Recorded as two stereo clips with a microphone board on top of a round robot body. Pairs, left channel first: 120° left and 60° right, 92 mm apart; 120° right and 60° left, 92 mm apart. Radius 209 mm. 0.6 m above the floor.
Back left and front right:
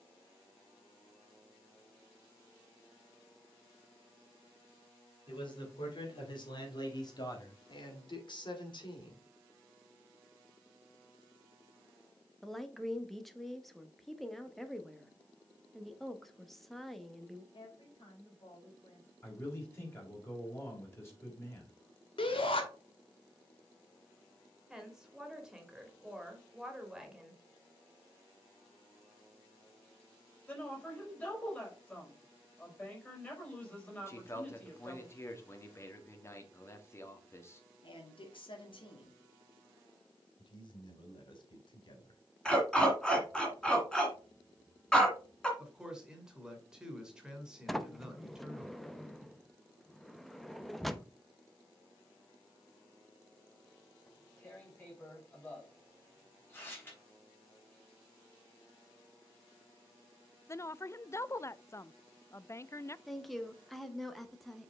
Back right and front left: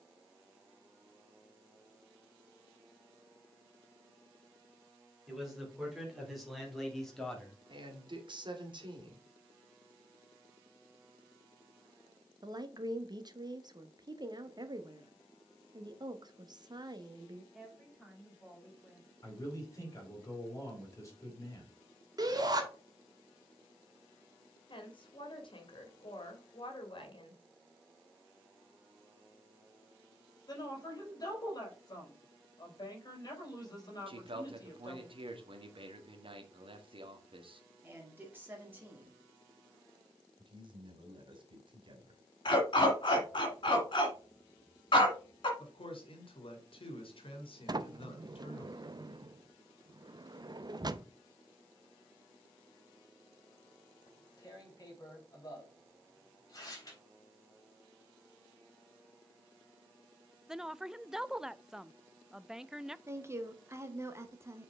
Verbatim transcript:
It was the portrait of his landlady's daughter. And Dick's seventeen. The light green beech leaves were peeping out everywhere, and the oaks were sighing and being every time the ball was red. I really think I will go along with this good man. Hence water tankard, or water wagon. Then offer him double that sum. A banker never loses an opportunity. She felt at the point of tears when he bade her good night and left the office. And Dick seventeen. But he's never let us get together. Of course, intellect too is transient and not eternal. Tearing paper above. Then offer him double that sum. A banker never. Thank you. I have no appetite.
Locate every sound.
5.3 s a man speaking: 145° left, 4 m; by 7.6 s 160° left, 1.8 m
7.7 s a man speaking: 90° left, 2.5 m
12.4 s a woman speaking: 35° left, 1.4 m
17.5 s a woman speaking: 150° left, 4.5 m
19.2 s a man speaking: 175° right, 4.5 m
22.2 s a shout: 105° left, 2.5 m
24.7 s a woman speaking: 145° right, 2.5 m
30.5 s a woman speaking: 170° right, 4.5 m
34.1 s a man speaking: 65° left, 1.9 m
37.8 s a man speaking: 125° left, 2 m
40.4 s a man speaking: 90° left, 2.5 m
42.5 s a dog barking: 160° right, 2.5 m
45.6 s a man speaking: 140° right, 2.5 m
47.7 s a sliding door: 35° left, 0.8 m
54.1 s tearing paper: 170° right, 3.5 m
60.5 s a woman speaking: 140° left, 0.6 m
63.1 s a woman speaking: 35° left, 1.2 m